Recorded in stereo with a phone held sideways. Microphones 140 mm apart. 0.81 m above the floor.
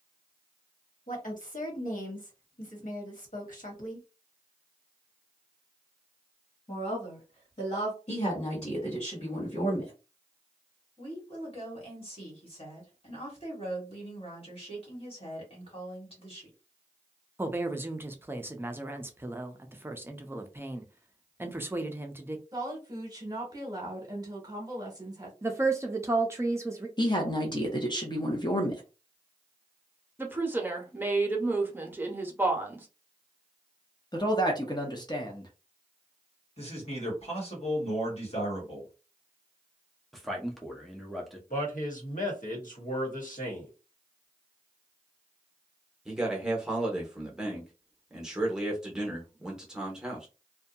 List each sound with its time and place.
1.1 s a woman speaking: 70° left (ahead or behind), 1.3 m
6.7 s a woman speaking: 40° left (ahead or behind), 1.9 m
8.1 s a woman speaking: 45° left (ahead or behind), 1.7 m
11.0 s a woman speaking: 45° left (ahead or behind), 1.7 m
17.4 s a woman speaking: 15° right (ahead or behind), 0.5 m
22.5 s a woman speaking: 30° right (ahead or behind), 1.0 m
25.4 s a woman speaking: 20° right (ahead or behind), 0.5 m
27.0 s a woman speaking: 30° left (ahead or behind), 0.9 m
30.2 s a woman speaking: 15° right (ahead or behind), 0.8 m
34.1 s a man speaking: 30° left (ahead or behind), 0.7 m
36.6 s a man speaking: 45° left (ahead or behind), 1.6 m
40.1 s a man speaking: centre (ahead or behind), 0.6 m
41.5 s a man speaking: 70° left (ahead or behind), 1.3 m
46.0 s a man speaking: 5° right (ahead or behind), 1.0 m